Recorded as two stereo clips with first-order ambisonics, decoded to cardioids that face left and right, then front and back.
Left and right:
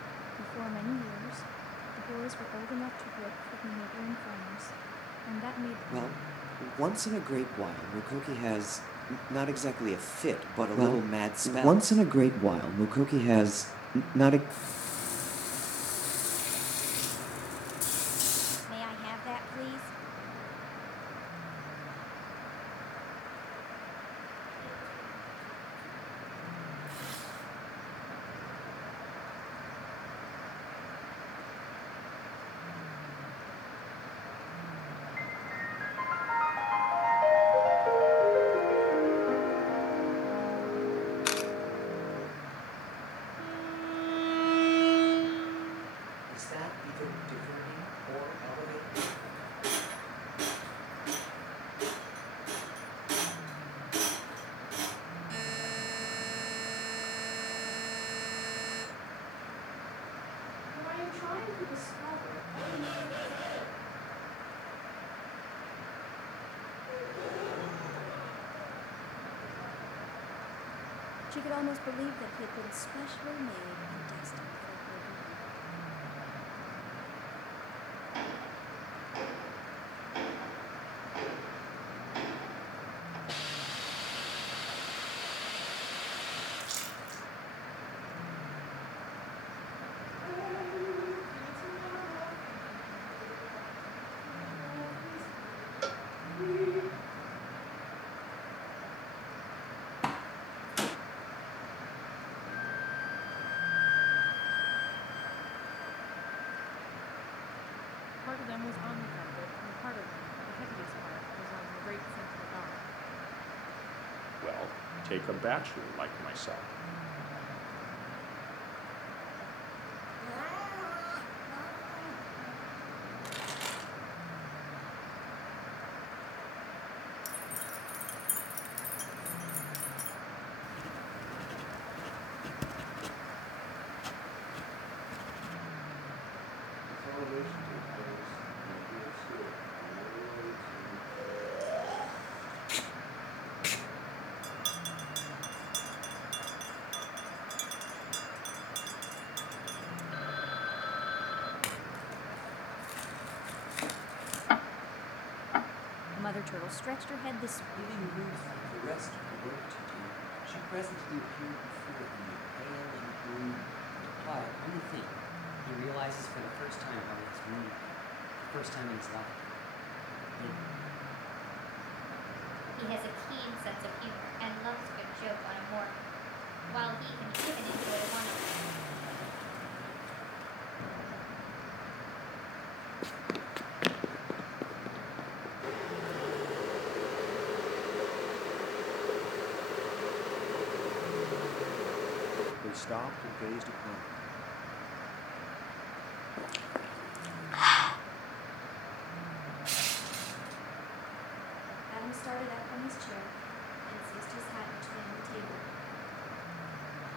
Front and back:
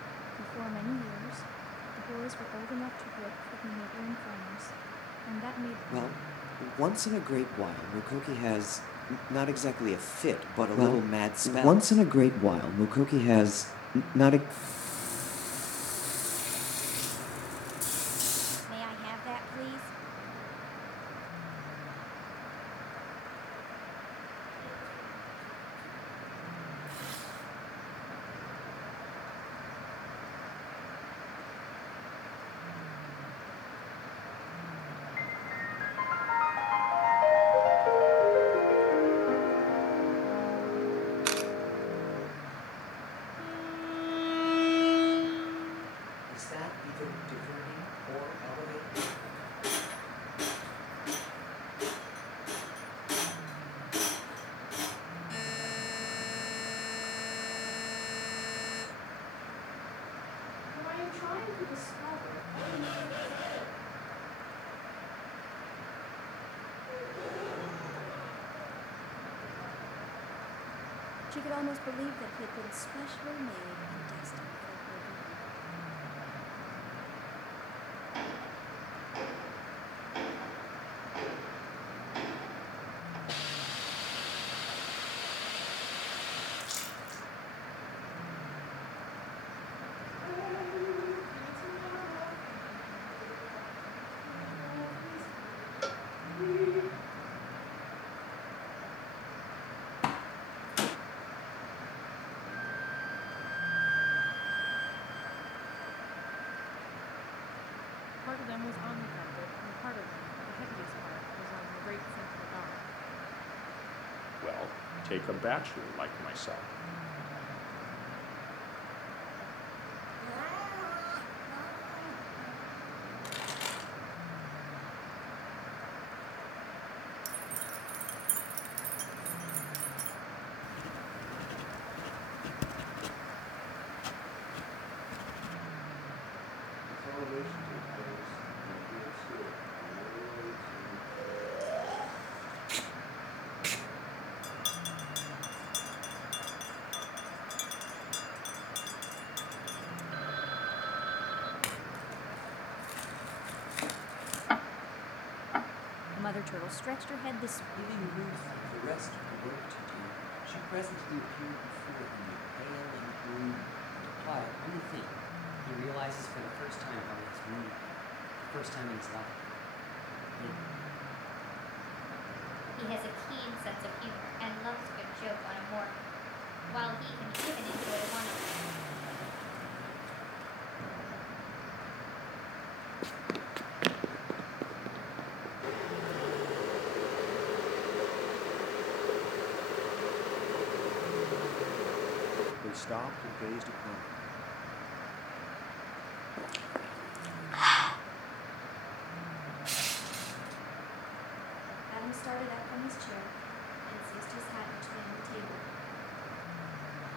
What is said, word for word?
Before many years, the boys were old enough to work for the neighboring farmers, and that made them... Well, once in a great while, Mukoki has not exactly a fit, but a well, little mad spell. Once in a great while, Mukoki has not a... May I have that, please? She could almost believe that he had been specially made and destined for her beauty. Part of them was on the carpet, and part of them, the heaviest part, was on the great central dock. Well, take a bachelor like myself. Mother Turtle stretched her head this way. Leaving Ruth the rest of the work to do, she presently appeared before him, pale and blue, and replied, "Only think, he realizes for the first time how he has wounded him, the first time in his life. Yeah. He has a keen sense of humor and loves a good joke on a morning, while he can even enjoy one of them. They stopped and gazed upon him. Adam started up from his chair and seized his hat which lay on the table.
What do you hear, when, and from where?
0.4 s a woman speaking: 75° left, 0.7 m
5.9 s a man speaking: 20° right, 1.2 m
10.8 s a man speaking: 30° right, 0.8 m
14.5 s frying: 65° left, 6 m
18.7 s a woman speaking: 145° left, 0.8 m
24.6 s tearing paper: 155° right, 5 m
35.2 s a piano: 10° left, 4 m
41.2 s a camera shutter: 145° left, 1.6 m
43.4 s a violin: 80° right, 8 m
46.3 s a woman speaking: 75° right, 9.5 m
48.9 s a rattle: 70° right, 8 m
55.3 s a buzzer: 65° right, 6.5 m
60.7 s a woman speaking: 25° right, 6.5 m
62.5 s a shout: 10° right, 9.5 m
66.9 s a gasp: 75° left, 1.1 m
71.3 s a woman speaking: 90° left, 1.3 m
78.1 s ticking: 125° right, 2.5 m
83.3 s a hiss: 15° left, 9.5 m
86.6 s a splash: 60° right, 5 m
90.2 s dripping: 20° left, 6 m
95.8 s a cowbell: 100° right, 1.0 m
100.0 s a door slam: straight ahead, 0.7 m
102.5 s a flute: 90° left, 5.5 m
108.3 s a woman speaking: 30° left, 1.0 m
114.4 s a man speaking: 60° right, 1.5 m
120.2 s crying: 165° right, 2.5 m
123.2 s a pop: 20° right, 9 m
127.2 s keys jangling: 165° left, 1.8 m
130.6 s writing: 5° left, 0.9 m
136.9 s a man speaking: 90° right, 6.5 m
141.1 s snoring: 130° right, 6 m
142.7 s tape being pulled: 125° left, 2.0 m
144.4 s a bell: 50° right, 0.8 m
150.1 s a phone ringing: 160° left, 3 m
151.6 s a clink: 35° left, 3 m
154.5 s ticking: 85° left, 0.5 m
156.2 s a woman speaking: 20° left, 0.6 m
157.8 s a woman speaking: 5° left, 4 m
164.6 s a man speaking: 65° left, 5.5 m
172.8 s a woman speaking: 70° right, 5 m
177.3 s a splash: 80° left, 6 m
180.8 s an explosion: 120° left, 1.1 m
183.0 s running footsteps: 15° right, 0.5 m; by 185.5 s 160° left, 1.7 m
185.6 s boiling: 25° left, 1.8 m
192.6 s a man speaking: 60° left, 0.9 m
196.4 s a pop: 85° left, 1.3 m
199.7 s crushing: 115° right, 0.7 m
201.9 s a woman speaking: 25° left, 6 m